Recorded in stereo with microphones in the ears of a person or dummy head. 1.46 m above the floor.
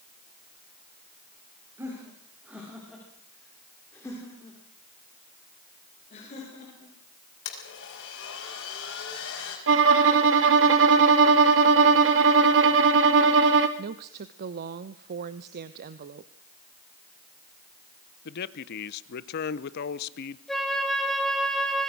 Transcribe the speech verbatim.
Noakes took the long, foreign-stamped envelope. The deputies returned with all speed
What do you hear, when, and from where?
1.8 s laughter: 15° right (ahead or behind), 5 m; by 7.0 s 45° left (ahead or behind), 6.5 m
7.5 s a blender: 75° left (ahead or behind), 6 m
9.7 s a violin: 75° right (ahead or behind), 1.7 m
13.8 s a woman speaking: 55° right (ahead or behind), 0.9 m
18.2 s a man speaking: 60° left (ahead or behind), 1.1 m
20.5 s a flute: centre (ahead or behind), 3.5 m